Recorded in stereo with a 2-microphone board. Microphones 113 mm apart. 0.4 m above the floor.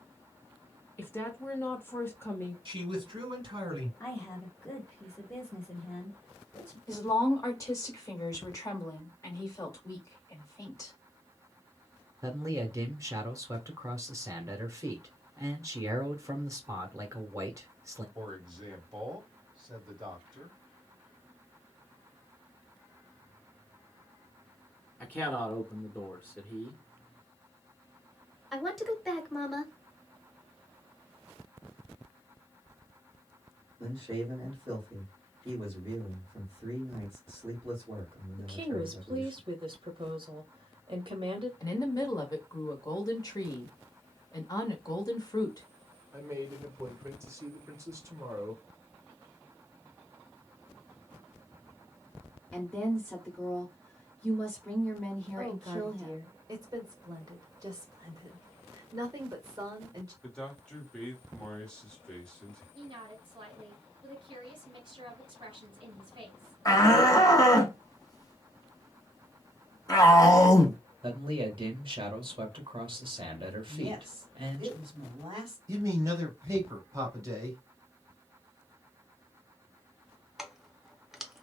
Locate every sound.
1.0 s a woman speaking: 20° left (ahead or behind), 0.9 m
2.6 s a man speaking: 45° right (ahead or behind), 2.0 m
4.0 s a woman speaking: 20° left (ahead or behind), 1.2 m
6.9 s a woman speaking: 30° left (ahead or behind), 1.6 m
12.2 s a man speaking: 25° right (ahead or behind), 0.8 m
18.1 s a man speaking: 30° right (ahead or behind), 1.9 m
25.0 s a man speaking: 15° left (ahead or behind), 0.9 m
28.5 s a woman speaking: centre (ahead or behind), 1.1 m
33.8 s a man speaking: 25° right (ahead or behind), 1.7 m
38.4 s a woman speaking: 50° right (ahead or behind), 1.3 m
41.6 s a woman speaking: 35° left (ahead or behind), 1.0 m
46.1 s a man speaking: 25° right (ahead or behind), 1.2 m
52.5 s a woman speaking: 5° left (ahead or behind), 1.0 m
55.4 s a woman speaking: 30° right (ahead or behind), 1.3 m
60.2 s a man speaking: 10° left (ahead or behind), 1.1 m
62.8 s a woman speaking: 50° right (ahead or behind), 2 m
66.7 s a shout: 35° left (ahead or behind), 1.0 m
71.0 s a man speaking: 50° right (ahead or behind), 1.2 m
73.7 s a woman speaking: 45° right (ahead or behind), 2 m
75.7 s a man speaking: 30° right (ahead or behind), 1.3 m
80.4 s keys jangling: 5° right (ahead or behind), 0.6 m